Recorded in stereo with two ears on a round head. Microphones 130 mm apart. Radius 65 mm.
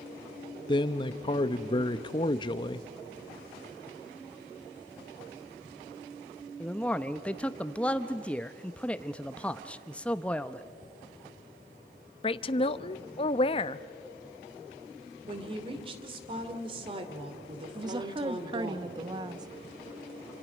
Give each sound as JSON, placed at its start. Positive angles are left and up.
{"t": 0.7, "sound": "a man speaking", "side_deg": 30, "distance_m": 0.8}
{"t": 6.6, "sound": "a man speaking", "side_deg": 10, "distance_m": 0.6}
{"t": 12.2, "sound": "a woman speaking", "side_deg": 35, "distance_m": 0.6}
{"t": 15.3, "sound": "a woman speaking", "side_deg": -35, "distance_m": 2.5}
{"t": 17.8, "sound": "a woman speaking", "side_deg": -30, "distance_m": 0.9}